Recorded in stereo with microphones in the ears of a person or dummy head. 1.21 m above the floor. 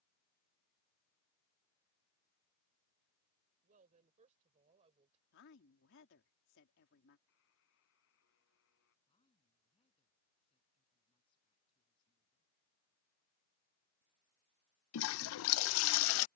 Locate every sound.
3.6 s a woman speaking: 40° right (ahead or behind); by 5.2 s 35° right (ahead or behind)
5.3 s a woman speaking: 65° left (ahead or behind)
7.3 s a buzzer: 65° left (ahead or behind)
9.1 s a woman speaking: 30° left (ahead or behind)
14.9 s a toilet flushing: 70° left (ahead or behind)